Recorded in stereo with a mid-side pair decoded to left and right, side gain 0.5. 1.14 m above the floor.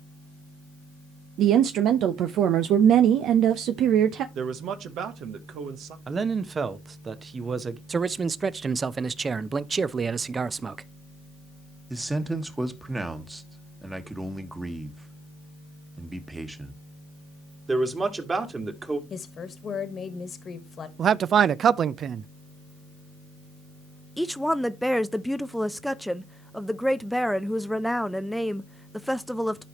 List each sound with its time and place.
1.4 s a woman speaking: 65° right, 0.6 m
4.3 s a man speaking: 65° right, 1.0 m
6.1 s a man speaking: 35° right, 0.9 m
7.9 s a man speaking: 30° right, 0.7 m
11.9 s a man speaking: 15° right, 1.5 m
17.7 s a man speaking: 25° right, 2 m
19.1 s a woman speaking: 45° left, 1.4 m
21.0 s a man speaking: 50° right, 0.5 m
24.2 s a woman speaking: straight ahead, 0.5 m